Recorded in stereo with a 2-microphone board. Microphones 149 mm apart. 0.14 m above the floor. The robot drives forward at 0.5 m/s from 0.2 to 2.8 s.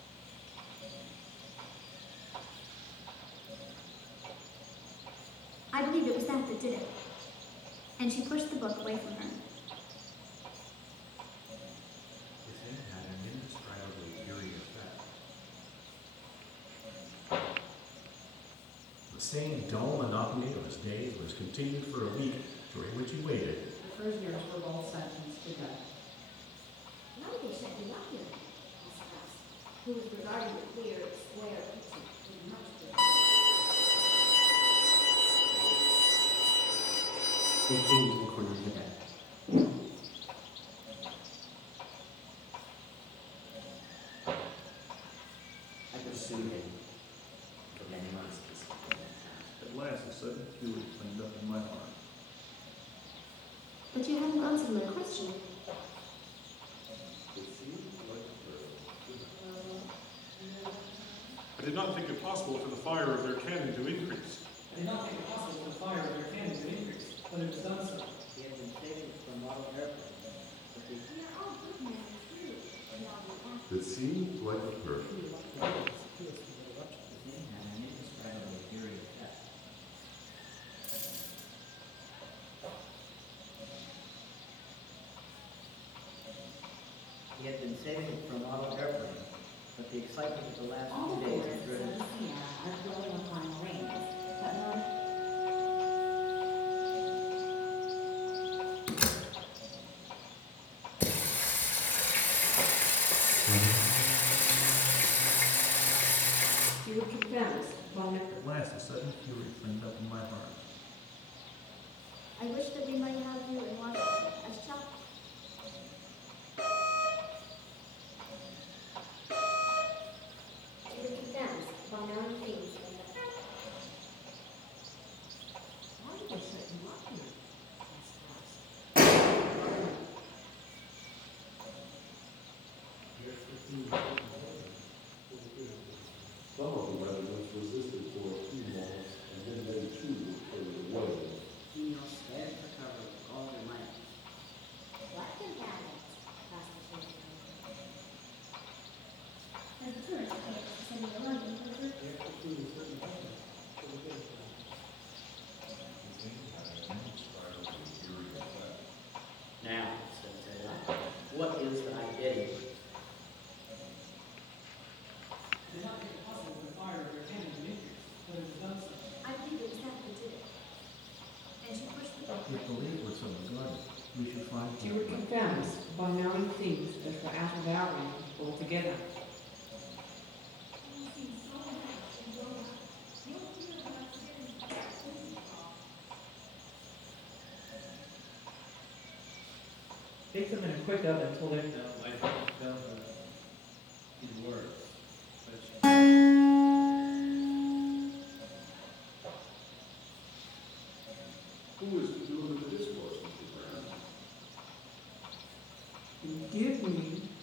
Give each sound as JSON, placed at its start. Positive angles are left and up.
{"t": 5.7, "sound": "a woman speaking", "side_deg": 5, "distance_m": 1.1}
{"t": 12.4, "sound": "a man speaking", "side_deg": 20, "distance_m": 1.2}
{"t": 19.1, "sound": "a man speaking", "side_deg": 20, "distance_m": 1.4}
{"t": 23.8, "sound": "a woman speaking", "side_deg": -15, "distance_m": 1.4}
{"t": 27.2, "sound": "a woman speaking", "side_deg": 0, "distance_m": 3.0}
{"t": 33.0, "sound": "a violin", "side_deg": 25, "distance_m": 0.9}
{"t": 37.7, "sound": "a man speaking", "side_deg": -15, "distance_m": 1.0}
{"t": 39.5, "sound": "a whoosh", "side_deg": -45, "distance_m": 0.6}
{"t": 45.9, "sound": "a man speaking", "side_deg": -20, "distance_m": 2.0}
{"t": 49.6, "sound": "a man speaking", "side_deg": 0, "distance_m": 1.0}
{"t": 53.9, "sound": "a woman speaking", "side_deg": 5, "distance_m": 1.0}
{"t": 57.4, "sound": "a man speaking", "side_deg": -40, "distance_m": 2.0}
{"t": 59.4, "sound": "a woman speaking", "side_deg": -5, "distance_m": 2.5}
{"t": 61.6, "sound": "a man speaking", "side_deg": 5, "distance_m": 1.1}
{"t": 64.7, "sound": "a man speaking", "side_deg": -30, "distance_m": 3.0}
{"t": 68.3, "sound": "a man speaking", "side_deg": -30, "distance_m": 2.0}
{"t": 71.1, "sound": "a woman speaking", "side_deg": -25, "distance_m": 1.6}
{"t": 73.7, "sound": "a man speaking", "side_deg": 20, "distance_m": 1.2}
{"t": 75.1, "sound": "a man speaking", "side_deg": 15, "distance_m": 1.2}
{"t": 77.1, "sound": "a man speaking", "side_deg": -35, "distance_m": 2.0}
{"t": 80.8, "sound": "a dropped coin", "side_deg": -50, "distance_m": 1.0}
{"t": 87.4, "sound": "a man speaking", "side_deg": -25, "distance_m": 1.4}
{"t": 90.9, "sound": "a woman speaking", "side_deg": -45, "distance_m": 2.5}
{"t": 93.8, "sound": "a flute", "side_deg": -25, "distance_m": 1.5}
{"t": 98.9, "sound": "a door slam", "side_deg": 10, "distance_m": 0.7}
{"t": 101.0, "sound": "singing", "side_deg": 15, "distance_m": 0.8}
{"t": 106.8, "sound": "a woman speaking", "side_deg": 0, "distance_m": 3.0}
{"t": 108.3, "sound": "a man speaking", "side_deg": 20, "distance_m": 1.1}
{"t": 112.4, "sound": "a woman speaking", "side_deg": 10, "distance_m": 1.0}
{"t": 113.9, "sound": "a doorbell", "side_deg": -30, "distance_m": 2.5}
{"t": 120.9, "sound": "a woman speaking", "side_deg": -10, "distance_m": 3.0}
{"t": 123.1, "sound": "a flute", "side_deg": -75, "distance_m": 0.5}
{"t": 126.0, "sound": "a woman speaking", "side_deg": 25, "distance_m": 1.3}
{"t": 128.9, "sound": "a gunshot", "side_deg": -80, "distance_m": 1.2}
{"t": 133.2, "sound": "a man speaking", "side_deg": -55, "distance_m": 2.5}
{"t": 136.6, "sound": "a man speaking", "side_deg": -45, "distance_m": 1.9}
{"t": 141.6, "sound": "a man speaking", "side_deg": 25, "distance_m": 1.2}
{"t": 145.1, "sound": "a woman speaking", "side_deg": -30, "distance_m": 2.5}
{"t": 149.8, "sound": "a woman speaking", "side_deg": -40, "distance_m": 1.6}
{"t": 152.0, "sound": "a man speaking", "side_deg": -55, "distance_m": 2.5}
{"t": 156.0, "sound": "a man speaking", "side_deg": -60, "distance_m": 2.5}
{"t": 159.6, "sound": "a man speaking", "side_deg": -15, "distance_m": 2.5}
{"t": 165.7, "sound": "a man speaking", "side_deg": -50, "distance_m": 3.0}
{"t": 169.2, "sound": "a woman speaking", "side_deg": 0, "distance_m": 1.8}
{"t": 172.5, "sound": "a man speaking", "side_deg": 30, "distance_m": 1.3}
{"t": 174.8, "sound": "a woman speaking", "side_deg": -50, "distance_m": 2.0}
{"t": 180.8, "sound": "a woman speaking", "side_deg": -45, "distance_m": 2.5}
{"t": 184.7, "sound": "a gunshot", "side_deg": -55, "distance_m": 0.8}
{"t": 190.3, "sound": "a man speaking", "side_deg": -55, "distance_m": 1.8}
{"t": 191.7, "sound": "a man speaking", "side_deg": -45, "distance_m": 1.8}
{"t": 195.8, "sound": "a guitar", "side_deg": 5, "distance_m": 2.5}
{"t": 201.8, "sound": "a man speaking", "side_deg": -30, "distance_m": 2.5}
{"t": 206.2, "sound": "a woman speaking", "side_deg": 25, "distance_m": 1.3}